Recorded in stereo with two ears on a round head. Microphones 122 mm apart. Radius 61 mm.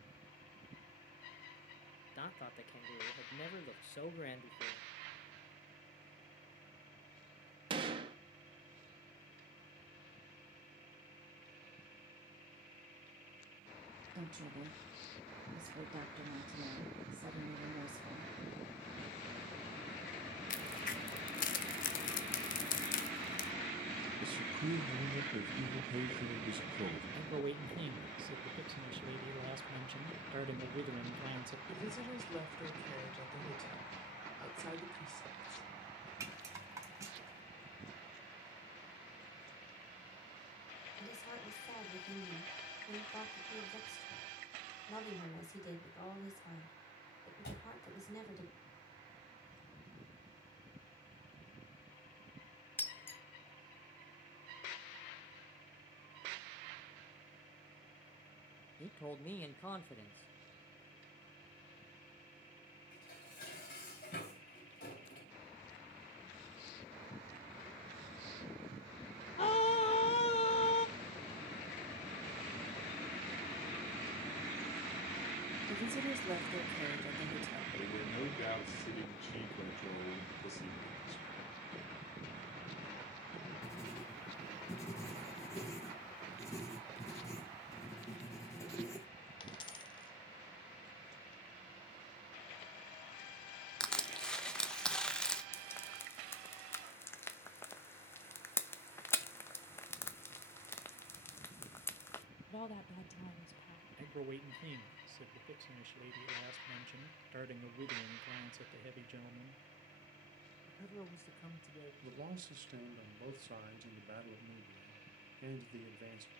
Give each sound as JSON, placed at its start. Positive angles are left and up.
{"t": 2.1, "sound": "a man speaking", "side_deg": 60, "distance_m": 0.7}
{"t": 7.7, "sound": "a gunshot", "side_deg": -40, "distance_m": 1.0}
{"t": 14.2, "sound": "a woman speaking", "side_deg": -35, "distance_m": 1.4}
{"t": 20.5, "sound": "a crack", "side_deg": 65, "distance_m": 0.8}
{"t": 24.2, "sound": "a man speaking", "side_deg": -40, "distance_m": 1.2}
{"t": 27.1, "sound": "a man speaking", "side_deg": -40, "distance_m": 1.0}
{"t": 31.7, "sound": "a woman speaking", "side_deg": 5, "distance_m": 2.5}
{"t": 36.2, "sound": "a rattle", "side_deg": -25, "distance_m": 1.9}
{"t": 41.0, "sound": "a woman speaking", "side_deg": 25, "distance_m": 4.0}
{"t": 47.4, "sound": "a door slam", "side_deg": 80, "distance_m": 4.5}
{"t": 52.8, "sound": "breaking glass", "side_deg": 15, "distance_m": 0.9}
{"t": 58.8, "sound": "a man speaking", "side_deg": 15, "distance_m": 0.7}
{"t": 62.9, "sound": "dishes clattering", "side_deg": 65, "distance_m": 3.5}
{"t": 69.4, "sound": "a scream", "side_deg": 45, "distance_m": 0.6}
{"t": 75.7, "sound": "a woman speaking", "side_deg": -20, "distance_m": 1.5}
{"t": 77.8, "sound": "a man speaking", "side_deg": 45, "distance_m": 2.5}
{"t": 83.6, "sound": "writing", "side_deg": 20, "distance_m": 2.0}
{"t": 89.4, "sound": "a dropped coin", "side_deg": 35, "distance_m": 1.0}
{"t": 93.8, "sound": "crushing", "side_deg": 5, "distance_m": 0.8}
{"t": 95.5, "sound": "frying", "side_deg": 15, "distance_m": 0.7}
{"t": 102.5, "sound": "a woman speaking", "side_deg": 45, "distance_m": 0.9}
{"t": 104.0, "sound": "a man speaking", "side_deg": -60, "distance_m": 0.9}
{"t": 110.7, "sound": "a man speaking", "side_deg": 20, "distance_m": 0.9}
{"t": 112.0, "sound": "a man speaking", "side_deg": -65, "distance_m": 1.3}